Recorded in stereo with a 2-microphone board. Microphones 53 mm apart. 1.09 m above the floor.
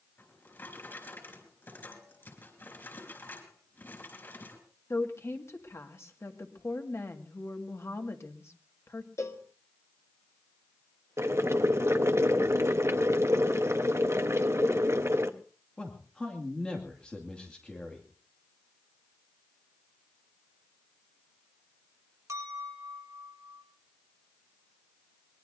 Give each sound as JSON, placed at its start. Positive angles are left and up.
{"t": 0.2, "sound": "a drawer", "side_deg": 45, "distance_m": 4.5}
{"t": 4.9, "sound": "a woman speaking", "side_deg": 55, "distance_m": 1.9}
{"t": 9.2, "sound": "a cowbell", "side_deg": 70, "distance_m": 1.3}
{"t": 11.2, "sound": "boiling", "side_deg": -55, "distance_m": 1.0}
{"t": 15.8, "sound": "a man speaking", "side_deg": 20, "distance_m": 2.0}
{"t": 22.3, "sound": "a clink", "side_deg": -70, "distance_m": 5.5}